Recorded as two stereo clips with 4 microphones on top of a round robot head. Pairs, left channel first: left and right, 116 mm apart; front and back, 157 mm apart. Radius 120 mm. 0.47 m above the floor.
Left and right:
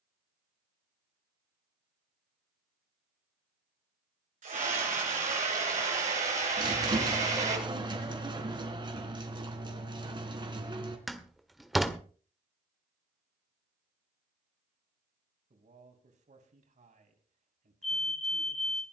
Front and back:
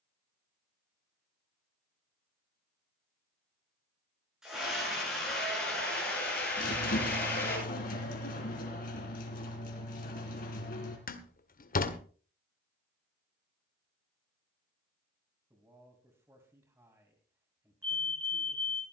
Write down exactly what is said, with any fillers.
The walls were four feet high and twenty-two inches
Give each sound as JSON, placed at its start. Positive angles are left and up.
{"t": 4.4, "sound": "a scream", "azimuth_deg": -90, "distance_m": 7.5}
{"t": 6.6, "sound": "a squeak", "azimuth_deg": -40, "distance_m": 3.5}
{"t": 11.1, "sound": "a door slam", "azimuth_deg": 0, "distance_m": 1.6}
{"t": 15.5, "sound": "a man speaking", "azimuth_deg": -105, "distance_m": 3.5}
{"t": 17.8, "sound": "a fire alarm", "azimuth_deg": 85, "distance_m": 5.0}